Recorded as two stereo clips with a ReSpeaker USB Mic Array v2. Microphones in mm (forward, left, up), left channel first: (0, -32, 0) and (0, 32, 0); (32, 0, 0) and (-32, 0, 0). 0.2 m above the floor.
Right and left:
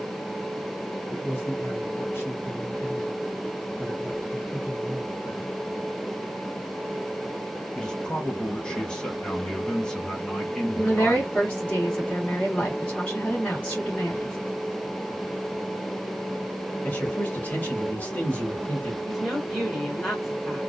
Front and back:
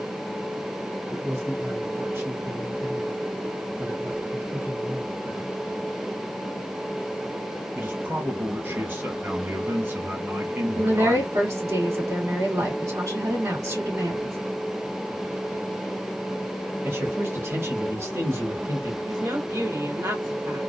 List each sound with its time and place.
1.1 s a man speaking: 135° right, 2.5 m
7.8 s a man speaking: 160° right, 1.3 m
10.8 s a woman speaking: 160° right, 2.5 m
16.8 s a man speaking: 145° right, 2.5 m
19.1 s a woman speaking: straight behind, 2.5 m